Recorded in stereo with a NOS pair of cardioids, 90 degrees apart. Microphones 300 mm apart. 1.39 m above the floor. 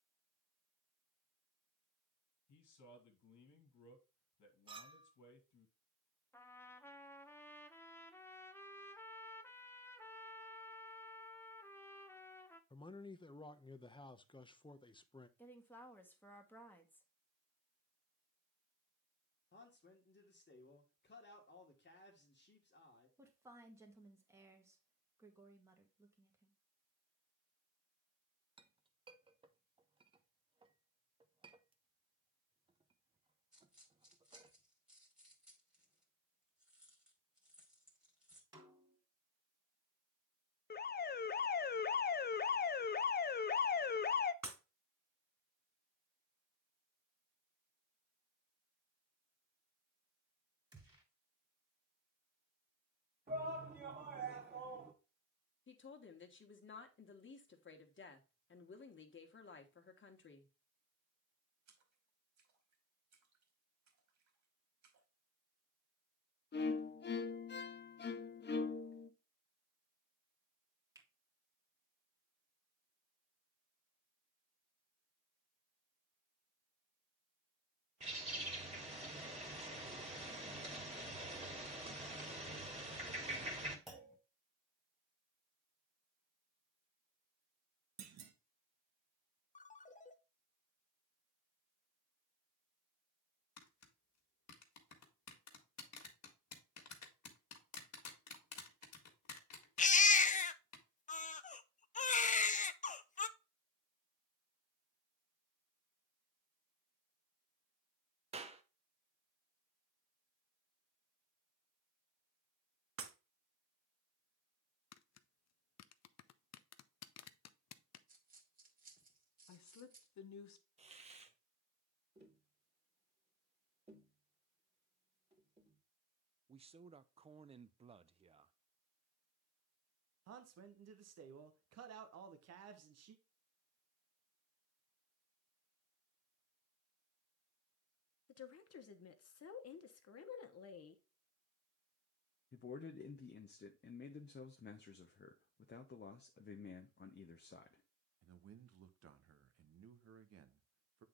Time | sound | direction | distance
2.5 | a man speaking | 65° left | 2 m
4.7 | a clink | 15° right | 0.7 m
6.3 | a trumpet | 10° left | 0.7 m
12.7 | a man speaking | 15° left | 0.7 m
15.4 | a woman speaking | 5° left | 1.6 m
19.5 | a man speaking | 35° left | 1.6 m
23.2 | a woman speaking | 10° right | 1.7 m
28.6 | a clink | 15° right | 0.9 m
33.5 | a dropped coin | 5° right | 2.5 m
38.5 | a snare drum | 10° right | 3 m
40.7 | an alarm | 35° left | 0.5 m
44.4 | breaking glass | 10° right | 3 m
50.7 | a gunshot | 15° right | 3 m
53.3 | a shout | 25° right | 2.5 m
55.7 | a woman speaking | 40° left | 1.5 m
61.7 | a splash | 65° right | 2.5 m
66.5 | a violin | 35° left | 0.7 m
71.0 | a finger snap | 10° right | 1.9 m
78.0 | a bird | 20° right | 2.5 m
83.9 | a clunk | straight ahead | 2.5 m
88.0 | a clunk | 65° right | 1.4 m
89.5 | a ringtone | 25° left | 0.7 m
93.6 | tapping | 60° left | 1.7 m
99.8 | a baby crying | 25° left | 0.5 m
108.3 | a clap | 20° right | 0.9 m
113.0 | breaking glass | 45° right | 1.5 m
114.9 | tapping | 55° left | 0.6 m
118.1 | a dropped coin | 30° right | 2 m
119.5 | a woman speaking | 65° left | 1.1 m
120.8 | a hiss | 20° right | 1.0 m
122.2 | tapping | 20° right | 2.5 m
126.5 | a man speaking | 20° right | 0.6 m
130.3 | a man speaking | 55° right | 1.1 m
138.3 | a woman speaking | 50° left | 1.1 m
142.5 | a man speaking | 35° left | 0.8 m
148.2 | a man speaking | 50° right | 1.0 m